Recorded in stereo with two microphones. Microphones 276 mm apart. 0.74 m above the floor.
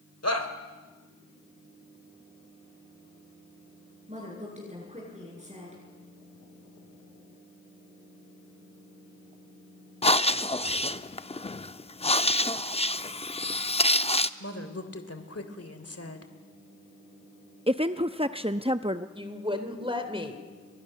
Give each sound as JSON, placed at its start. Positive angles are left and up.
{"t": 0.2, "sound": "a shout", "side_deg": 65, "distance_m": 2.5}
{"t": 4.1, "sound": "a woman speaking", "side_deg": -25, "distance_m": 9.5}
{"t": 10.0, "sound": "breathing", "side_deg": 20, "distance_m": 0.5}
{"t": 14.4, "sound": "a woman speaking", "side_deg": 60, "distance_m": 2.5}
{"t": 17.7, "sound": "a woman speaking", "side_deg": -20, "distance_m": 0.6}
{"t": 19.1, "sound": "a woman speaking", "side_deg": -20, "distance_m": 3.0}